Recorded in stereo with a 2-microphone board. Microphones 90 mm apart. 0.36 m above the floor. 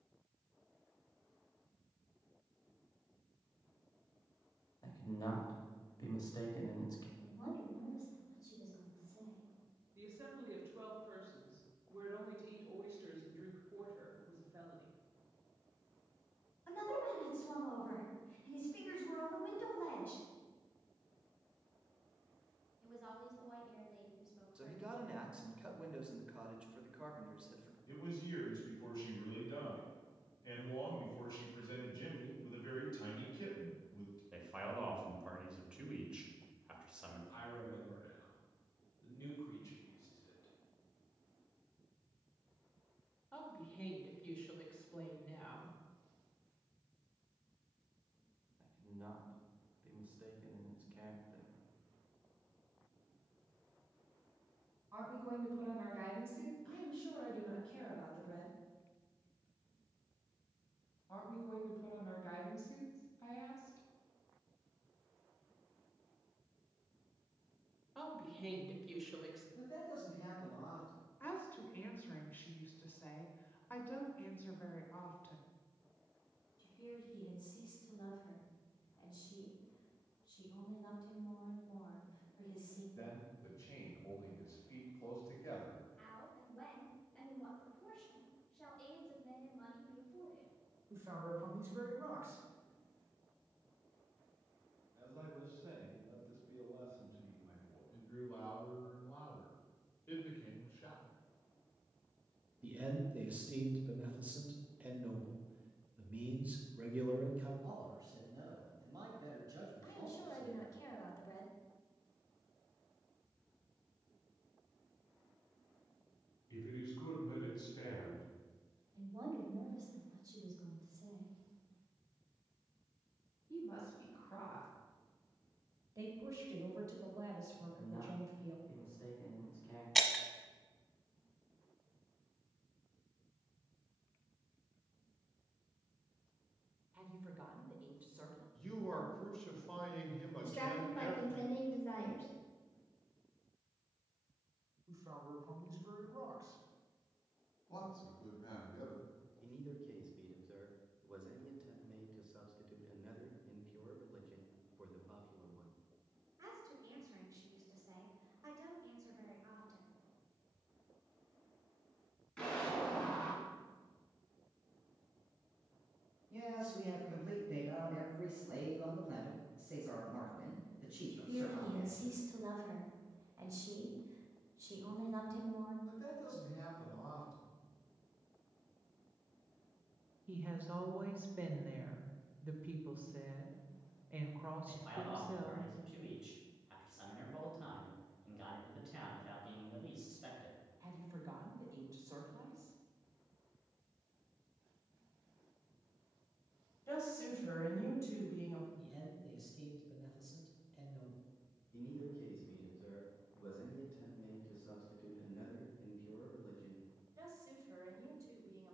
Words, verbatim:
That cannot be mistaken, and it's I wonder what is what she was going to say. The assembly of twelve persons, were it only to eat oysters and drink porter, was a felony. Another man had swung over, and his fingers were on the window ledge. It was always the white-haired lady who spoke So he first. got an axe and cut windows in the cottage for the carpenters had forgotten. It was years before she really died, and long before she presented Jimmy with a very tiny kitten with. They filed off in parties of two each after summoning. I remember now. The new creature uses it. I'll be hanged if you shall explain now. I cannot be mistaken in its character. Aren't we going to put on our diving suit? I am sure I do not care about the bread. Aren't we going to put on our diving suits? I asked. I'll be hanged if you shall ex- But that doesn't happen often. As to answering, she used to say, I don't answer very often. She feared he had ceased to love her, and she, she only loved him more and more for his secret. Then the chain holding his feet close together. How and when and in what proportion shall aids of men and money be afforded? We found her upon these very rocks. As I was saying, let this be a lesson to you, my boy. It grew louder and louder. It became a shout. The end they esteemed beneficent and noble. The means regular and cal- Oliver said no, and my better judgment. I am sure I do not no. care about the bread. If it is good, let it stand. I wondered nervously what she was going to say. He must be cross. They pushed it over to the lattice work of the jank field. Be mistaken in its character. Have you forgotten the eighth circle? You are crucifying him Distracted again by every... contending desires. We found her upon these very rocks. Lots of good men together. In either case, be it observed, was any attempt made to substitute another impure religion for the popular one. As to answering, she used to say, I don't answer very often. Yes, we have complete data on every slave on the planet. Cesar Martelin, the chief of Feared he had ceased to love her, and she, she only loved him more. But that doesn't happen often. He has always been there, the people said, and crossed themselves. They filed off in parties of two each, after some interval of time, and got into the town without being in the least suspected. Have you forgotten the eighth surplice? Just suit her, and you too, being a... The end they esteemed beneficent and noble. In either case, be it observed, was any attempt made to substitute another impure religion. Just suit her, and you too, being a...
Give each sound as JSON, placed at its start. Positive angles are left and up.
{"t": 4.8, "sound": "a man speaking", "side_deg": 50, "distance_m": 1.3}
{"t": 7.2, "sound": "a woman speaking", "side_deg": 45, "distance_m": 3.0}
{"t": 9.9, "sound": "a woman speaking", "side_deg": -30, "distance_m": 1.7}
{"t": 16.7, "sound": "a woman speaking", "side_deg": 20, "distance_m": 2.5}
{"t": 22.8, "sound": "a woman speaking", "side_deg": -5, "distance_m": 2.5}
{"t": 24.6, "sound": "a man speaking", "side_deg": -10, "distance_m": 0.9}
{"t": 27.9, "sound": "a man speaking", "side_deg": 55, "distance_m": 2.5}
{"t": 34.3, "sound": "a man speaking", "side_deg": -10, "distance_m": 1.2}
{"t": 37.3, "sound": "a man speaking", "side_deg": 40, "distance_m": 3.0}
{"t": 43.3, "sound": "a woman speaking", "side_deg": 15, "distance_m": 1.3}
{"t": 48.6, "sound": "a man speaking", "side_deg": -20, "distance_m": 1.3}
{"t": 54.9, "sound": "a woman speaking", "side_deg": -25, "distance_m": 2.5}
{"t": 56.6, "sound": "a woman speaking", "side_deg": 10, "distance_m": 1.8}
{"t": 61.1, "sound": "a woman speaking", "side_deg": 40, "distance_m": 2.0}
{"t": 68.0, "sound": "a woman speaking", "side_deg": 0, "distance_m": 1.3}
{"t": 69.5, "sound": "a man speaking", "side_deg": 55, "distance_m": 2.0}
{"t": 71.2, "sound": "a woman speaking", "side_deg": 25, "distance_m": 1.0}
{"t": 76.6, "sound": "a woman speaking", "side_deg": 60, "distance_m": 2.0}
{"t": 83.0, "sound": "a man speaking", "side_deg": 40, "distance_m": 2.0}
{"t": 86.0, "sound": "a woman speaking", "side_deg": 20, "distance_m": 2.5}
{"t": 90.9, "sound": "a man speaking", "side_deg": -30, "distance_m": 1.5}
{"t": 94.9, "sound": "a man speaking", "side_deg": -30, "distance_m": 2.5}
{"t": 97.9, "sound": "a man speaking", "side_deg": 30, "distance_m": 1.0}
{"t": 102.6, "sound": "a man speaking", "side_deg": -20, "distance_m": 1.0}
{"t": 107.6, "sound": "a man speaking", "side_deg": -50, "distance_m": 2.0}
{"t": 109.8, "sound": "a woman speaking", "side_deg": 40, "distance_m": 1.3}
{"t": 116.5, "sound": "a man speaking", "side_deg": 60, "distance_m": 2.0}
{"t": 118.9, "sound": "a woman speaking", "side_deg": -50, "distance_m": 1.9}
{"t": 123.5, "sound": "a woman speaking", "side_deg": 40, "distance_m": 2.0}
{"t": 126.0, "sound": "a woman speaking", "side_deg": -45, "distance_m": 1.6}
{"t": 127.5, "sound": "a man speaking", "side_deg": 30, "distance_m": 1.4}
{"t": 129.9, "sound": "breaking glass", "side_deg": 0, "distance_m": 0.6}
{"t": 136.9, "sound": "a woman speaking", "side_deg": -20, "distance_m": 1.0}
{"t": 138.6, "sound": "a man speaking", "side_deg": 10, "distance_m": 1.3}
{"t": 140.4, "sound": "a woman speaking", "side_deg": 25, "distance_m": 0.9}
{"t": 144.9, "sound": "a man speaking", "side_deg": -45, "distance_m": 1.1}
{"t": 147.7, "sound": "a man speaking", "side_deg": 60, "distance_m": 1.9}
{"t": 149.4, "sound": "a man speaking", "side_deg": -10, "distance_m": 0.9}
{"t": 156.4, "sound": "a woman speaking", "side_deg": -45, "distance_m": 1.9}
{"t": 162.4, "sound": "an explosion", "side_deg": 15, "distance_m": 2.0}
{"t": 166.3, "sound": "a man speaking", "side_deg": -20, "distance_m": 3.0}
{"t": 171.1, "sound": "a woman speaking", "side_deg": -40, "distance_m": 1.7}
{"t": 175.8, "sound": "a man speaking", "side_deg": 40, "distance_m": 3.0}
{"t": 180.3, "sound": "a woman speaking", "side_deg": -20, "distance_m": 0.8}
{"t": 184.7, "sound": "a man speaking", "side_deg": -5, "distance_m": 1.9}
{"t": 190.8, "sound": "a woman speaking", "side_deg": -40, "distance_m": 1.5}
{"t": 196.9, "sound": "a woman speaking", "side_deg": 35, "distance_m": 1.8}
{"t": 198.8, "sound": "a man speaking", "side_deg": 0, "distance_m": 1.6}
{"t": 201.7, "sound": "a man speaking", "side_deg": 30, "distance_m": 3.0}
{"t": 207.2, "sound": "a woman speaking", "side_deg": -40, "distance_m": 1.8}